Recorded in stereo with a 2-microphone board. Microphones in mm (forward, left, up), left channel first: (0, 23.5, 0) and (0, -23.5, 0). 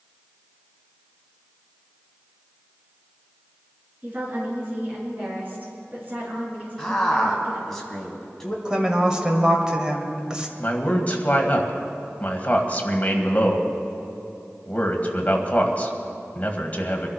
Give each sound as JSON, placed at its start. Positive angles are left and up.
{"t": 4.0, "sound": "a woman speaking", "side_deg": -35, "distance_m": 5.0}
{"t": 6.8, "sound": "a man speaking", "side_deg": 10, "distance_m": 2.5}
{"t": 8.7, "sound": "a woman speaking", "side_deg": -15, "distance_m": 1.7}
{"t": 10.6, "sound": "a man speaking", "side_deg": 30, "distance_m": 1.7}